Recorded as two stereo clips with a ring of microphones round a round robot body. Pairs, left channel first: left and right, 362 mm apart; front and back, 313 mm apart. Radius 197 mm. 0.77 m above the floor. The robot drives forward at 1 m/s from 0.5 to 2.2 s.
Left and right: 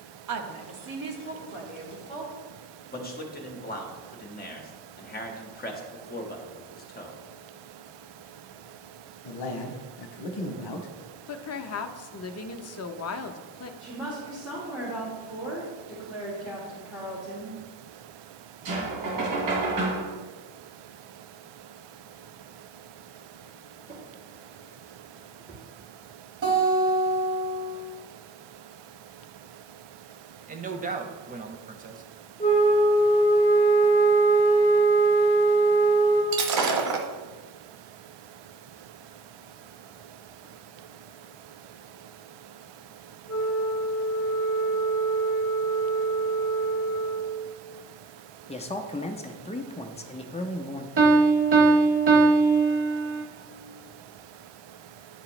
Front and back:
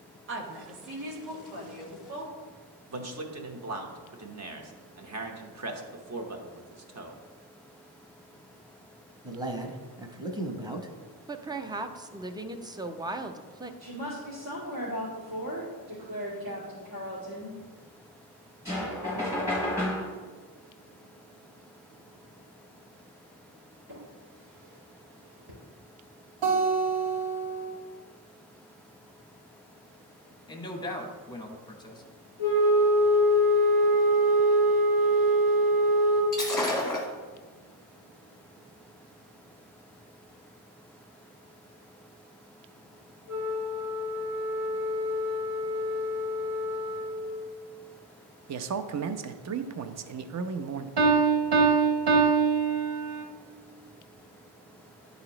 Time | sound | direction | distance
0.3 | a woman speaking | 130° right | 0.9 m
2.9 | a man speaking | 150° left | 1.2 m
9.2 | a man speaking | 100° left | 0.9 m
11.3 | a woman speaking | 105° left | 0.6 m
13.8 | a woman speaking | 175° right | 2 m
18.6 | knocking | 100° right | 2.5 m
23.9 | a drawer | 175° right | 3 m
26.4 | a guitar | 150° right | 2.5 m
30.5 | a man speaking | 55° right | 0.8 m
32.4 | a flute | 165° right | 3 m
36.3 | breaking glass | 90° right | 1.0 m
43.3 | a flute | 145° left | 1.6 m
48.5 | a man speaking | 160° left | 0.6 m
51.0 | a piano | 150° right | 1.0 m